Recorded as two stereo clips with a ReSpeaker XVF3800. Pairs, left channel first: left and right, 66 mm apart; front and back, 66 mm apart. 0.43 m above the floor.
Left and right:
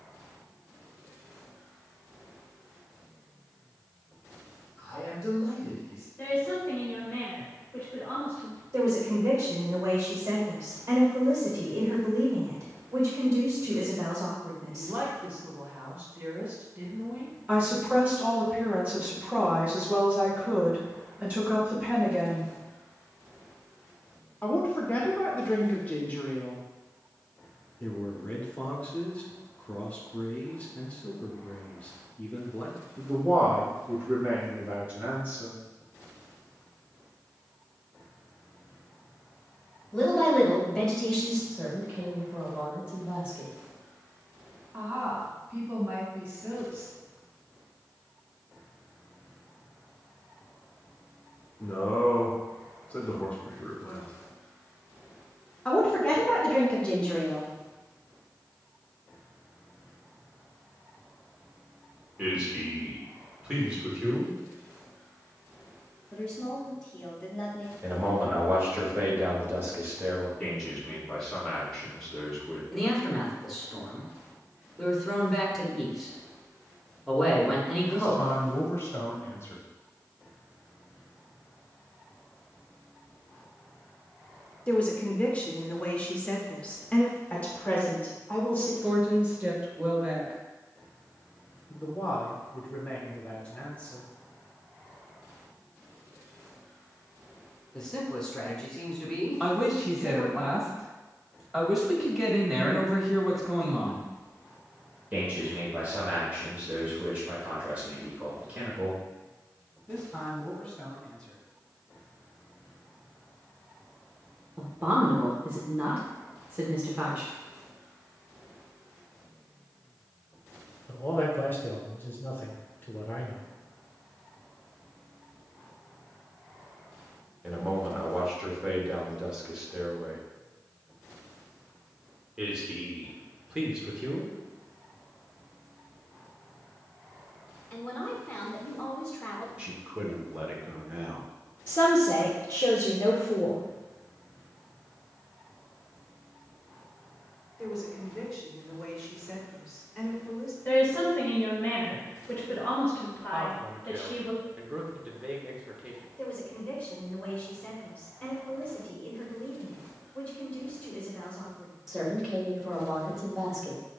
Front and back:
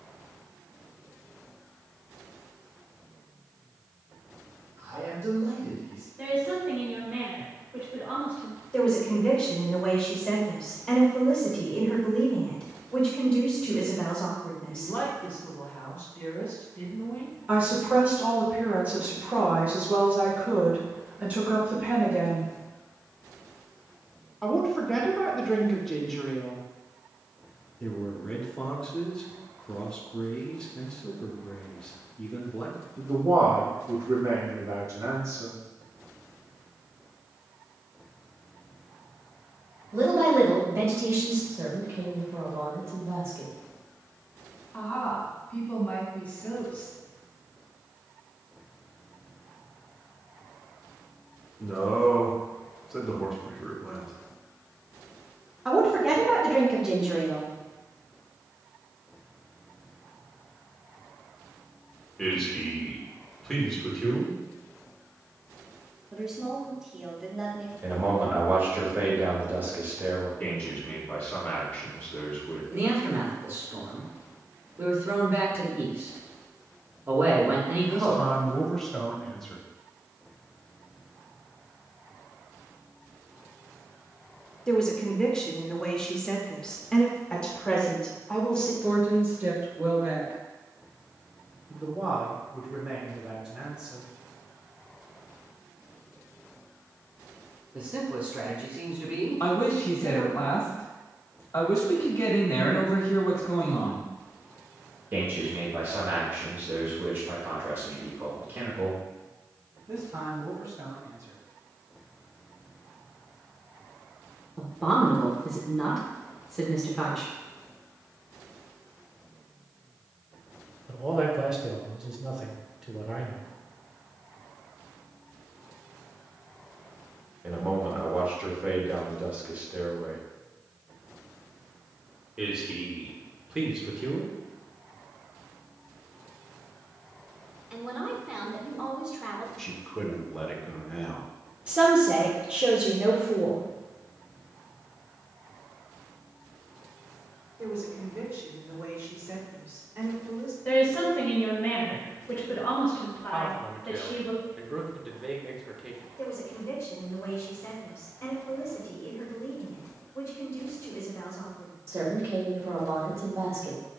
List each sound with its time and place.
4.8 s a man speaking: straight behind, 1.6 m
6.2 s a woman speaking: 140° left, 1.5 m
8.7 s a woman speaking: 70° right, 1.6 m
14.7 s a woman speaking: 45° right, 1.1 m
17.5 s a woman speaking: 135° right, 1.6 m
24.4 s a woman speaking: 80° left, 0.8 m
27.8 s a man speaking: 60° left, 0.8 m
33.0 s a man speaking: 150° right, 1.6 m
39.9 s a woman speaking: 170° left, 1.9 m
41.5 s a woman speaking: 155° right, 1.5 m
44.7 s a woman speaking: 50° right, 2.0 m
51.6 s a man speaking: 105° left, 0.8 m
55.6 s a woman speaking: 120° left, 0.9 m
62.2 s a man speaking: 60° right, 1.3 m
66.1 s a woman speaking: 110° left, 0.7 m
67.8 s a man speaking: 130° right, 1.6 m
70.4 s a man speaking: 10° left, 1.3 m
72.7 s a man speaking: 175° left, 1.2 m
77.9 s a man speaking: 85° left, 1.1 m
84.7 s a woman speaking: 60° left, 0.7 m
87.3 s a woman speaking: 55° left, 1.4 m
88.8 s a woman speaking: 145° right, 1.2 m
91.7 s a man speaking: 125° left, 1.4 m
97.7 s a man speaking: 155° left, 1.1 m
99.4 s a man speaking: 5° right, 1.7 m
105.1 s a man speaking: 145° right, 1.5 m
109.9 s a man speaking: 165° left, 1.8 m
114.6 s a woman speaking: 85° right, 0.8 m
120.9 s a man speaking: 110° left, 1.0 m
127.4 s a man speaking: 155° right, 1.1 m
132.4 s a man speaking: 135° right, 0.8 m
137.7 s a woman speaking: 125° left, 1.1 m
139.6 s a man speaking: 70° right, 0.8 m
141.7 s a woman speaking: 125° left, 0.9 m
147.6 s a woman speaking: 175° right, 1.6 m
150.7 s a woman speaking: 50° left, 1.4 m
153.3 s a man speaking: 105° right, 0.7 m
156.2 s a woman speaking: 25° left, 1.2 m
161.9 s a woman speaking: 175° right, 1.8 m